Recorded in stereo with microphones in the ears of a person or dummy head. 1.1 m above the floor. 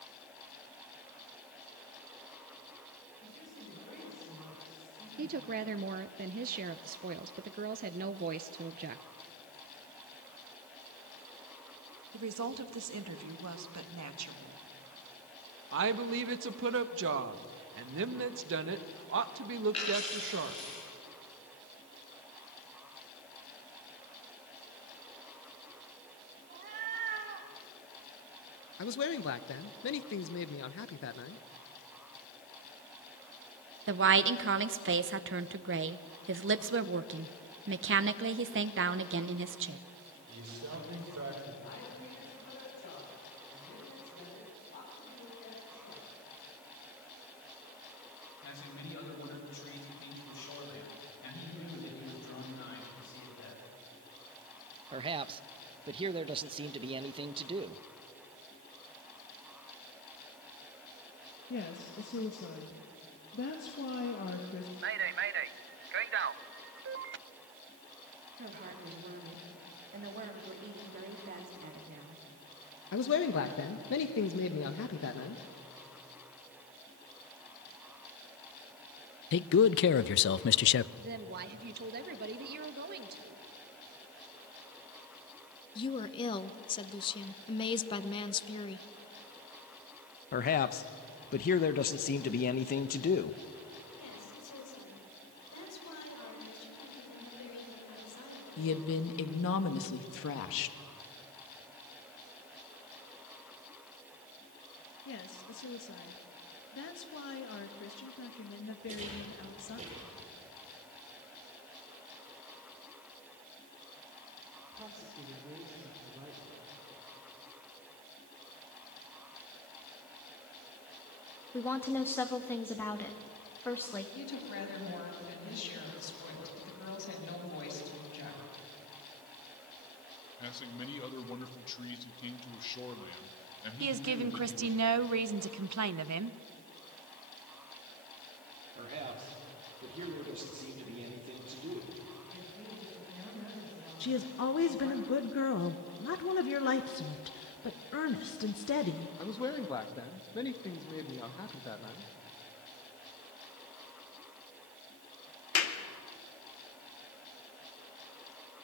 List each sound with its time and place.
3.2 s a woman speaking: 30° left (ahead or behind), 6 m
5.2 s a woman speaking: 45° right (ahead or behind), 0.6 m
12.1 s a woman speaking: 75° right (ahead or behind), 1.5 m
15.7 s a woman speaking: 65° right (ahead or behind), 1.1 m
19.7 s a dropped coin: 35° left (ahead or behind), 9.5 m
26.5 s a cat meowing: 35° right (ahead or behind), 1.2 m
28.8 s a man speaking: 65° left (ahead or behind), 0.7 m
33.9 s a woman speaking: 50° right (ahead or behind), 0.8 m
40.3 s a man speaking: 70° right (ahead or behind), 5 m
41.6 s a woman speaking: 50° left (ahead or behind), 7.5 m
48.4 s a man speaking: 60° left (ahead or behind), 6 m
54.9 s a man speaking: 30° right (ahead or behind), 0.6 m
61.5 s a woman speaking: 50° left (ahead or behind), 1.6 m
64.8 s a man speaking: 50° right (ahead or behind), 0.6 m
68.4 s a woman speaking: 45° right (ahead or behind), 3 m
72.9 s a man speaking: 65° left (ahead or behind), 1.1 m
79.3 s a man speaking: 55° left (ahead or behind), 0.6 m
81.0 s a woman speaking: 50° right (ahead or behind), 1.5 m
85.8 s a woman speaking: 25° left (ahead or behind), 0.9 m
90.3 s a man speaking: 45° left (ahead or behind), 0.7 m
94.0 s a woman speaking: 85° left, 5.5 m
98.6 s a woman speaking: 70° left (ahead or behind), 1.1 m
105.0 s a woman speaking: 60° left (ahead or behind), 1.8 m
108.8 s a rattle: 30° right (ahead or behind), 7.5 m
114.7 s a woman speaking: 15° right (ahead or behind), 3 m
121.5 s a woman speaking: 15° left (ahead or behind), 1.6 m
124.2 s a woman speaking: 75° left (ahead or behind), 7 m
130.4 s a man speaking: 25° left (ahead or behind), 1.3 m
133.8 s a woman speaking: 80° right, 0.7 m
138.8 s a man speaking: 35° right (ahead or behind), 3.5 m
142.3 s a woman speaking: 5° left (ahead or behind), 8 m
144.0 s a woman speaking: 60° left (ahead or behind), 1.0 m
149.2 s a man speaking: 20° left (ahead or behind), 1.1 m
155.6 s a clap: 85° left, 1.9 m